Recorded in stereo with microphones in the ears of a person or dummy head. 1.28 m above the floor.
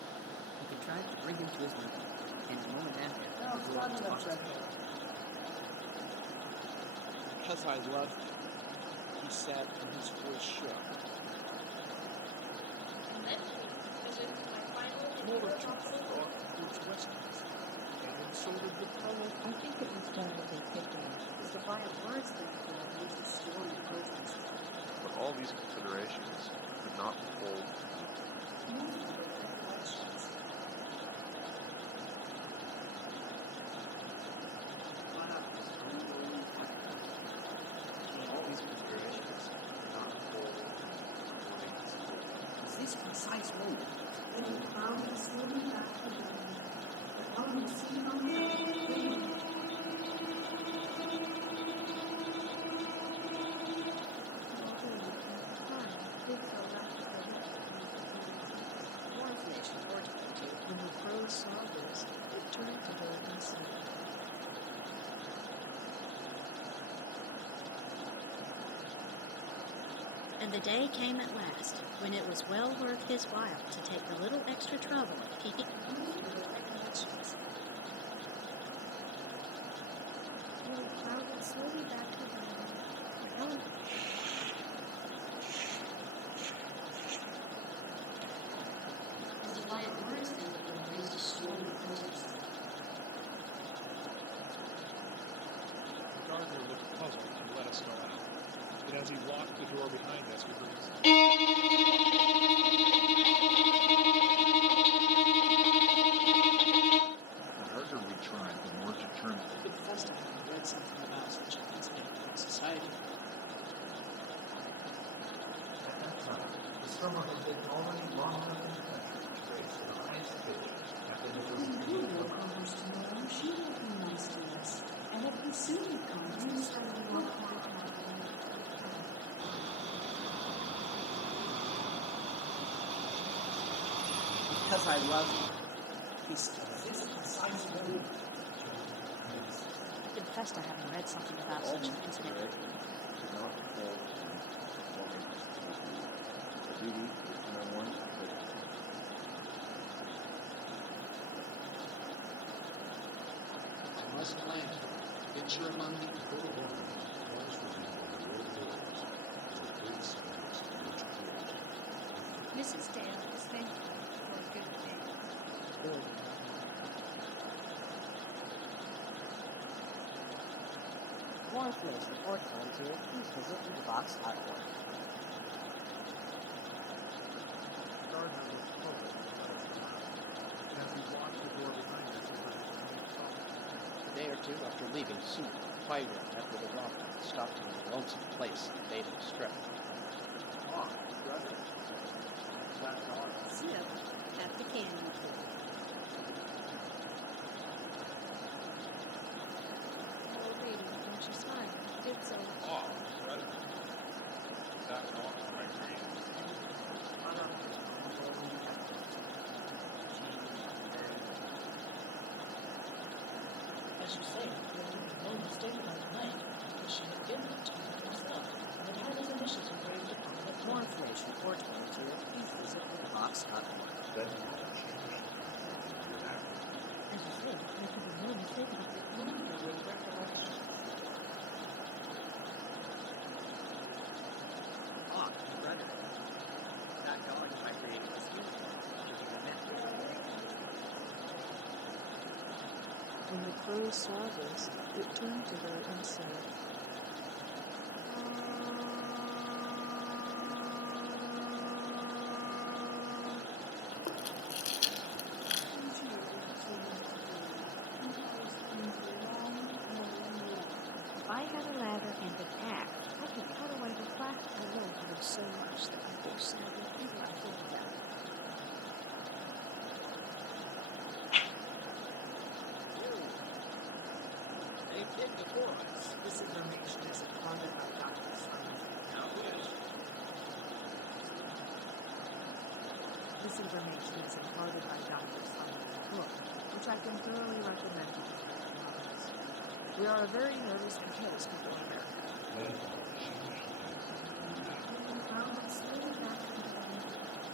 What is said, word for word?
He contrived to bring him to his level, and a moment after, no, he blew up his boss. Because I loved you, he said, and his voice shook. And then as if I finally more of thought towards Westminster, and so did the color. I think it was better that they picked him. Because the vile words that he used the storm of ghosts. But all these considerations could not hold. This precise moment, when he found his slowly back to the the only seen on the more information fortunately. When the crows saw this, it turned to go and said, and the day came at last, when it was well worth his while to take the little extra trouble of peeking through the recollections. He crowded slowly back to the room, where Ellen the defiant words then that raised a storm of prisoners. The gardener looked puzzled and let us go out. And as he locked the door behind us, we heard the harder we tried, the more determined. I confessed to having read something about such an incident in society. At that time, the summer had been already long enough in the country to raise the highest pitch after the you look over to know she will be nice to us, and if we see you come, you start to walk on. Because I love you, he said. This precise moment. I confessed to having read something about such an incident. I must land. Venture among the total orphans. Missus Dale is thankful. For more information or commentary, please visit inbox dot org. Gardner was puzzled as we walked the door behind us over the A day or two after leaving, Sue, Fighter, met with a robber, stopped him in a lonesome place and bade him strip. Oh, brother. That's all. Sit up at the canyon. So. Oh, right. That's not my dream. As you say, there was no mistake about the night, because she had given it to me herself, and the kind of initiative very different. For more information or to volunteer, please visit inbox dot org. As you say, there could be no mistake about the night with recollection. When the crows saw this, it turned to her and said, if I had a ladder and an axe, I could cut away the black below you so much that people said that you were full of them. Before us. This information is imparted by Doctor Simon. Now it is. This information is imparted by Doctor Simon's book, which I can thoroughly recommend to you. We are a very nervous and careless people in America.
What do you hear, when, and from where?
0.6 s a man speaking: 60° right (ahead or behind), 0.9 m
3.4 s a man speaking: 20° left (ahead or behind), 3.5 m
7.3 s a woman speaking: 35° right (ahead or behind), 0.6 m
13.1 s a woman speaking: 60° left (ahead or behind), 5 m
15.2 s a man speaking: 55° right (ahead or behind), 1.4 m
19.4 s a woman speaking: 35° right (ahead or behind), 1.8 m
21.4 s a woman speaking: 15° right (ahead or behind), 2.5 m
25.0 s a man speaking: 5° left (ahead or behind), 0.6 m
28.5 s a woman speaking: 35° right (ahead or behind), 6 m
35.0 s a man speaking: 75° left (ahead or behind), 4 m
38.2 s a man speaking: 45° left (ahead or behind), 3.5 m
42.6 s a man speaking: 80° left, 3 m
44.3 s a woman speaking: 65° right (ahead or behind), 5 m
48.2 s a violin: 50° left (ahead or behind), 8.5 m
54.5 s a woman speaking: 75° left (ahead or behind), 1.8 m
59.1 s a man speaking: 55° right (ahead or behind), 0.6 m
60.7 s a woman speaking: 65° left (ahead or behind), 0.9 m
70.4 s a woman speaking: 65° left (ahead or behind), 0.9 m
75.7 s a woman speaking: 70° right (ahead or behind), 6.5 m
80.7 s a woman speaking: 40° right (ahead or behind), 1.1 m
83.7 s tearing paper: 60° right (ahead or behind), 5.5 m
89.4 s a woman speaking: centre (ahead or behind), 9.5 m
96.2 s a man speaking: 35° right (ahead or behind), 0.9 m
101.0 s a violin: 40° left (ahead or behind), 0.5 m
107.6 s a man speaking: centre (ahead or behind), 1.1 m
109.5 s a woman speaking: 40° left (ahead or behind), 4 m
115.8 s a man speaking: 55° right (ahead or behind), 5 m
121.3 s a woman speaking: 65° left (ahead or behind), 3 m
126.3 s a woman speaking: 65° right (ahead or behind), 7.5 m
129.4 s a squeak: 40° right (ahead or behind), 4.5 m
134.5 s a woman speaking: 15° left (ahead or behind), 1.8 m
136.6 s a man speaking: 40° left (ahead or behind), 8 m
140.0 s a woman speaking: 5° left (ahead or behind), 0.7 m
141.5 s a man speaking: 15° left (ahead or behind), 1.8 m
154.0 s a man speaking: 30° left (ahead or behind), 4.5 m
156.2 s a man speaking: 45° right (ahead or behind), 4.5 m
162.5 s a woman speaking: 45° right (ahead or behind), 1.7 m
165.7 s a man speaking: 50° left (ahead or behind), 0.8 m
171.5 s a man speaking: 20° left (ahead or behind), 0.8 m
178.0 s a man speaking: 70° left (ahead or behind), 0.6 m
184.1 s a man speaking: 5° left (ahead or behind), 1.4 m
190.7 s a man speaking: 20° left (ahead or behind), 2.5 m
193.4 s a woman speaking: 65° right (ahead or behind), 0.8 m
200.3 s a woman speaking: 55° left (ahead or behind), 1.0 m
202.6 s a man speaking: centre (ahead or behind), 7 m
207.1 s a man speaking: 85° right, 6 m
214.0 s a woman speaking: 35° left (ahead or behind), 5.5 m
220.6 s a man speaking: 80° left, 0.8 m
224.1 s a man speaking: 20° left (ahead or behind), 4 m
227.1 s a woman speaking: 65° left (ahead or behind), 1.0 m
228.9 s a woman speaking: 10° right (ahead or behind), 6.5 m
235.1 s a man speaking: 75° left (ahead or behind), 1.1 m
239.7 s a woman speaking: 50° left (ahead or behind), 7.5 m
243.3 s a woman speaking: 15° right (ahead or behind), 0.5 m
248.0 s a flute: 80° left, 7 m
253.9 s chewing: 45° left (ahead or behind), 3 m
255.8 s a woman speaking: 50° left (ahead or behind), 3.5 m
261.2 s a woman speaking: 10° left (ahead or behind), 1.0 m
264.6 s a man speaking: 45° right (ahead or behind), 0.7 m
271.3 s a whoosh: 40° left (ahead or behind), 1.2 m
272.9 s a man speaking: 65° left (ahead or behind), 0.8 m
276.2 s a woman speaking: 80° right, 5 m
279.0 s a man speaking: 80° right, 3.5 m
283.4 s a woman speaking: 70° left (ahead or behind), 0.8 m
290.0 s a woman speaking: 85° left, 0.7 m
292.5 s a man speaking: 10° left (ahead or behind), 8.5 m
294.9 s a woman speaking: 50° right (ahead or behind), 8.5 m